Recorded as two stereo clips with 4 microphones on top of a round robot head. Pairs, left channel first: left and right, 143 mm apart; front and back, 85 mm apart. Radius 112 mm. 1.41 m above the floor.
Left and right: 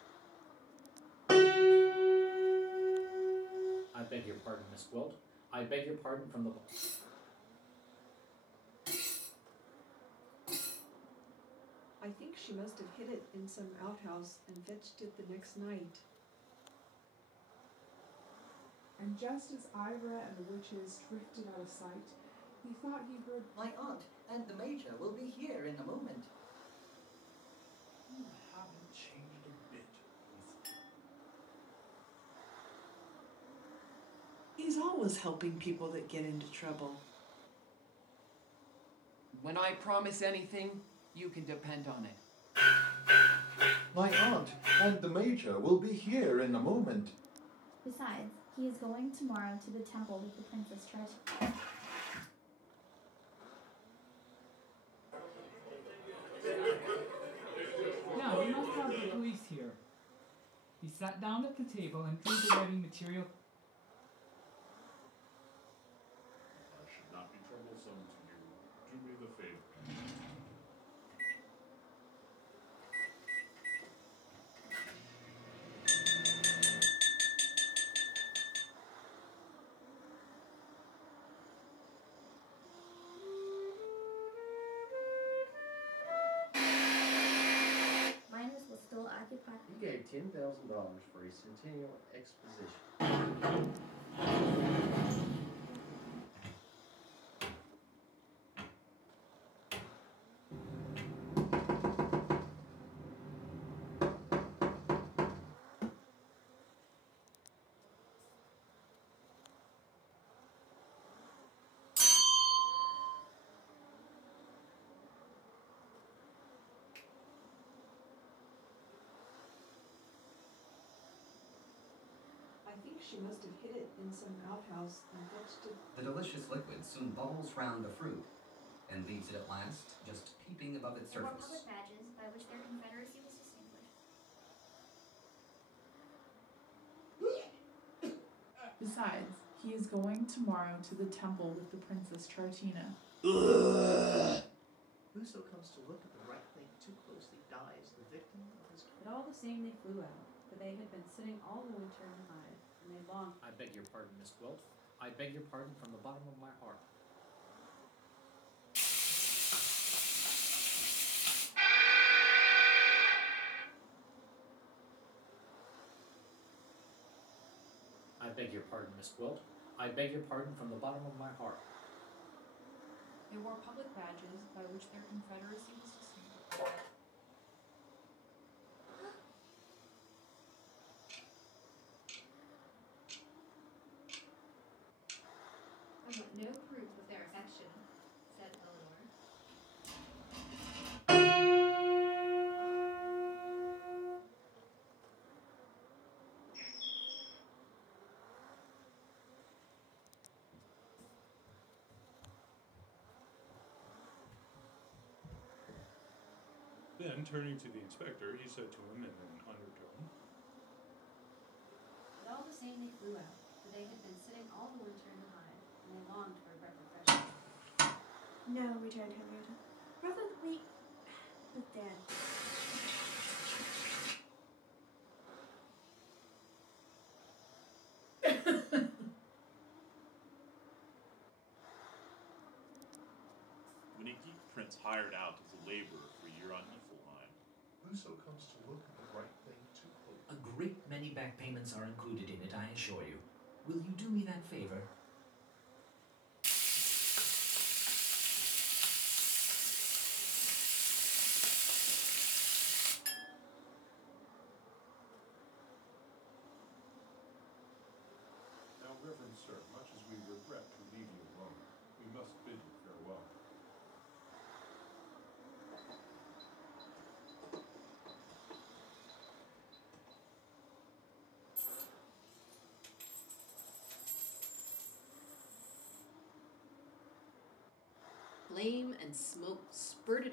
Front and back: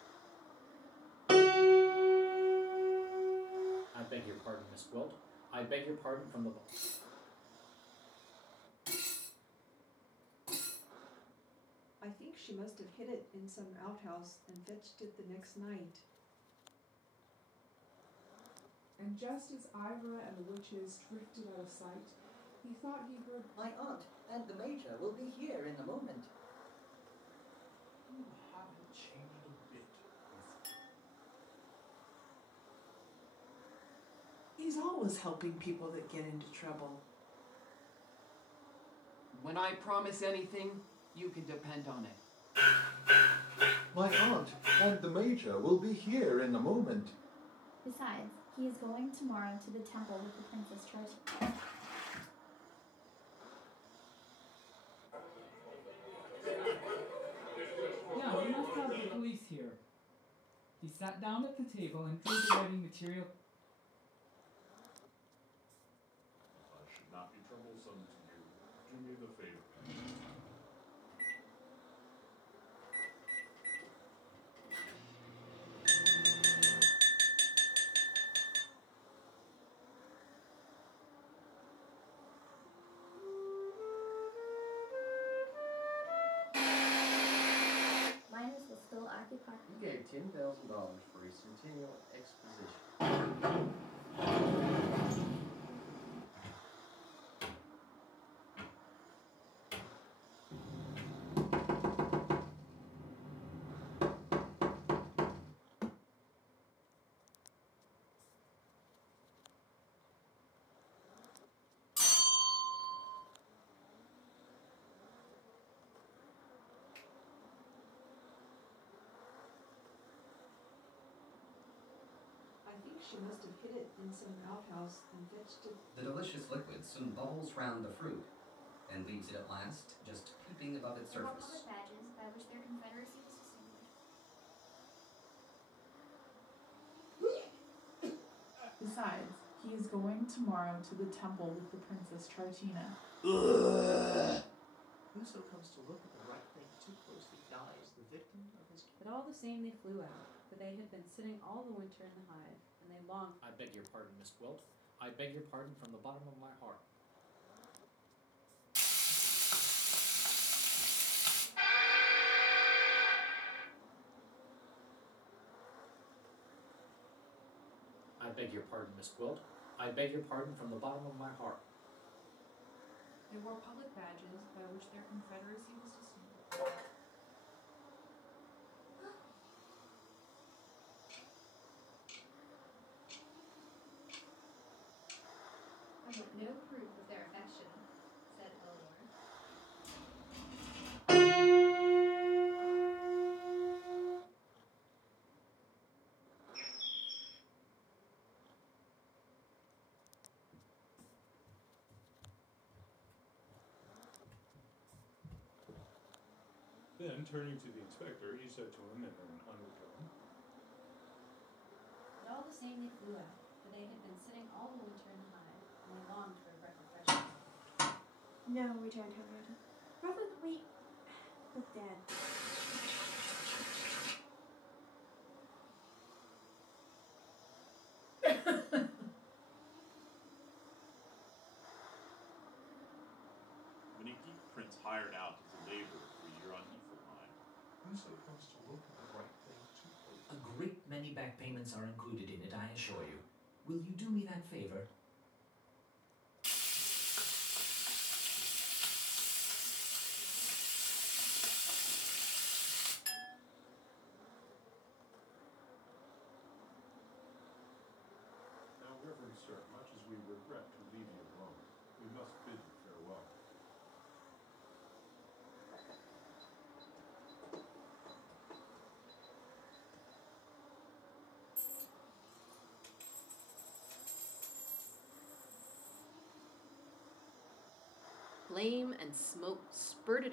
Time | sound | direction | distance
1.3 | a piano | 160° right | 0.5 m
3.9 | a man speaking | 175° right | 0.9 m
6.7 | dishes clattering | 155° right | 1.2 m
12.0 | a woman speaking | 90° right | 1.2 m
19.0 | a woman speaking | 140° right | 0.7 m
23.5 | a man speaking | 105° right | 3 m
28.1 | a man speaking | 110° right | 2 m
30.6 | a clink | 175° right | 1.2 m
34.6 | a woman speaking | 50° right | 0.9 m
39.3 | a woman speaking | 100° right | 0.7 m
42.5 | hammering | 160° right | 2.0 m
43.9 | a man speaking | 120° right | 1.5 m
47.9 | a woman speaking | 160° right | 0.8 m
51.3 | a splash | 90° right | 2 m
55.1 | laughter | 60° right | 1.4 m
58.1 | a man speaking | 25° right | 0.9 m
62.2 | a drill | 100° right | 1.2 m
66.5 | a man speaking | 75° right | 1.5 m
69.7 | a drawer | 15° right | 1.0 m
71.1 | a microwave | 110° right | 2 m
75.8 | tapping | 155° left | 0.8 m
82.7 | a flute | 115° right | 2.5 m
86.5 | a drill | 160° right | 1.9 m
88.3 | a woman speaking | 115° right | 1.2 m
89.7 | a man speaking | 145° right | 2 m
93.0 | a sliding door | 120° right | 1.1 m
96.3 | a cupboard door | 45° right | 1.2 m
100.5 | knocking | 160° right | 0.6 m
105.8 | a thud | 100° left | 0.7 m
112.0 | a bell | 90° right | 1.4 m
117.0 | a finger snap | 135° right | 1.3 m
122.7 | a woman speaking | 145° right | 1.4 m
125.9 | a man speaking | 135° right | 3 m
131.1 | a woman speaking | 95° right | 3 m
137.2 | a shout | 175° right | 0.9 m
138.8 | a woman speaking | 85° right | 1.0 m
143.2 | a scream | 70° right | 0.7 m
145.1 | a man speaking | 175° right | 1.3 m
149.0 | a woman speaking | 175° left | 0.6 m
153.4 | a man speaking | straight behind | 0.6 m
158.8 | frying | 145° left | 0.7 m
161.6 | an alarm | 60° right | 0.6 m
168.2 | a man speaking | 155° right | 1.2 m
173.3 | a woman speaking | 45° right | 1.2 m
176.5 | dishes clattering | 75° right | 0.7 m
179.0 | a gasp | 25° right | 1.2 m
181.1 | ticking | 45° right | 0.8 m
186.0 | a woman speaking | 135° right | 2.5 m
189.3 | a rattle | 30° right | 0.9 m
191.1 | a piano | 95° right | 1.9 m
196.5 | a bird | 100° left | 1.0 m
200.5 | a cupboard door | 115° left | 0.6 m
207.0 | a man speaking | 60° right | 0.6 m
212.2 | a woman speaking | 145° right | 2.5 m
217.1 | tapping | 70° right | 0.5 m
218.5 | a woman speaking | 115° right | 1.0 m
222.1 | a running tap | 155° right | 1.1 m
228.2 | a giggle | 85° right | 1.7 m
233.9 | a man speaking | 80° right | 0.6 m
237.8 | a man speaking | 70° right | 2.5 m
240.3 | a man speaking | 60° right | 1.1 m
246.4 | frying | 100° right | 0.7 m
253.1 | a clink | 125° right | 0.8 m
258.8 | a man speaking | 60° right | 1.8 m
265.7 | keys jangling | 115° right | 2.5 m
271.6 | a dropped coin | 115° right | 2.5 m
278.5 | a woman speaking | 105° left | 0.6 m